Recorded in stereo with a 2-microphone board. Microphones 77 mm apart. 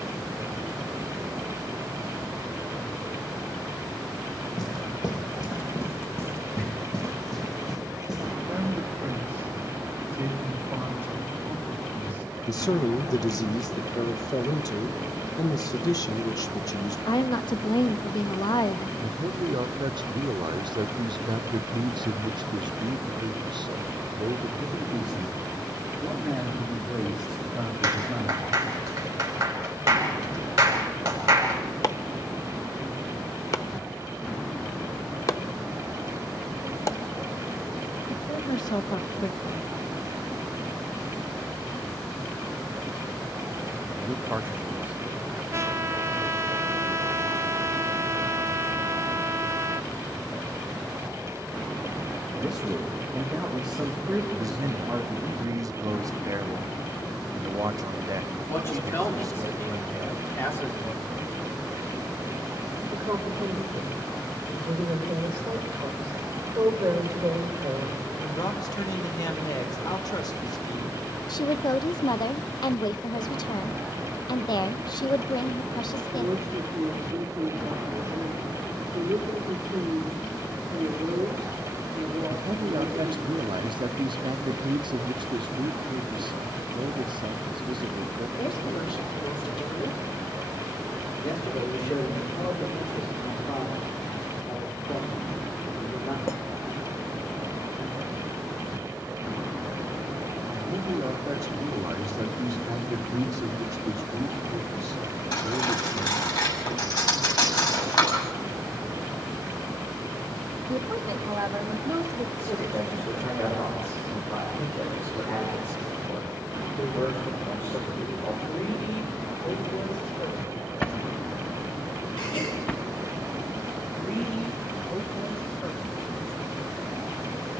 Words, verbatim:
Concerning the disease that Herod fell into, and the sedition which the Jews... I am not to blame for being alive. If only our text realized that these Catholic creeds in which this Greek word "son" hold a pivotal issue. One man to be raised to conquer design. To pull herself up quickly. New cartridges. This room, endowed with some privileges and art, the breeze blows fairly, and the watch on the deck. What you tell me, Catherine. The complicated living in a slight cul-de-sac, programmed to go in cold. When rocks turn into ham and eggs, I'll trust you, Steve. She would go to his mother and wait for his return, and there she would bring her precious things. Once we feel deeply darkness, to listen to trees, and the roads, and walk. Only our text realized that these Catholic creeds in which this Greek word "the sun" held itself as visible both. There's commercial for Master Johnny. Yesterday we showed an intelligent interest in my father. I was questioned. He did not. Only our text realized that these Catholic creeds in which this Greek word "the sun" held itself. The appointment, however, with most of its civic judges returned at once, and five new judges were added to the court. They were for the most certainly alternating Oakwood Turtle. Greedy Oakwood Turtle.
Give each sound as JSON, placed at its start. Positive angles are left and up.
{"t": 4.6, "sound": "footsteps", "side_deg": 60, "distance_m": 3.5}
{"t": 8.5, "sound": "a man speaking", "side_deg": -25, "distance_m": 3.0}
{"t": 12.5, "sound": "a man speaking", "side_deg": 50, "distance_m": 1.0}
{"t": 17.1, "sound": "a woman speaking", "side_deg": 65, "distance_m": 0.7}
{"t": 19.0, "sound": "a man speaking", "side_deg": -70, "distance_m": 0.6}
{"t": 24.6, "sound": "a man speaking", "side_deg": -10, "distance_m": 3.0}
{"t": 27.8, "sound": "a clap", "side_deg": -40, "distance_m": 7.0}
{"t": 31.8, "sound": "chopping", "side_deg": 45, "distance_m": 0.7}
{"t": 38.1, "sound": "a woman speaking", "side_deg": 60, "distance_m": 1.4}
{"t": 44.0, "sound": "a man speaking", "side_deg": -20, "distance_m": 0.7}
{"t": 45.5, "sound": "a trumpet", "side_deg": -35, "distance_m": 0.5}
{"t": 52.4, "sound": "a man speaking", "side_deg": -10, "distance_m": 2.5}
{"t": 54.4, "sound": "a man speaking", "side_deg": -50, "distance_m": 0.8}
{"t": 58.5, "sound": "a man speaking", "side_deg": 35, "distance_m": 5.0}
{"t": 62.9, "sound": "a woman speaking", "side_deg": -40, "distance_m": 6.0}
{"t": 68.2, "sound": "a man speaking", "side_deg": 55, "distance_m": 1.9}
{"t": 71.3, "sound": "a woman speaking", "side_deg": 60, "distance_m": 0.6}
{"t": 76.1, "sound": "a woman speaking", "side_deg": -45, "distance_m": 3.0}
{"t": 82.3, "sound": "a man speaking", "side_deg": -80, "distance_m": 0.6}
{"t": 88.4, "sound": "a woman speaking", "side_deg": 65, "distance_m": 4.5}
{"t": 91.2, "sound": "a man speaking", "side_deg": 60, "distance_m": 5.5}
{"t": 96.3, "sound": "a clink", "side_deg": 35, "distance_m": 0.5}
{"t": 100.5, "sound": "a man speaking", "side_deg": -40, "distance_m": 3.0}
{"t": 105.3, "sound": "cutlery clinking", "side_deg": 60, "distance_m": 7.0}
{"t": 110.7, "sound": "a woman speaking", "side_deg": -40, "distance_m": 1.2}
{"t": 112.4, "sound": "a man speaking", "side_deg": 30, "distance_m": 4.5}
{"t": 118.4, "sound": "a woman speaking", "side_deg": 65, "distance_m": 5.5}
{"t": 120.8, "sound": "a drawer", "side_deg": 15, "distance_m": 0.6}
{"t": 122.2, "sound": "a gasp", "side_deg": 85, "distance_m": 7.0}
{"t": 123.9, "sound": "a woman speaking", "side_deg": 15, "distance_m": 3.0}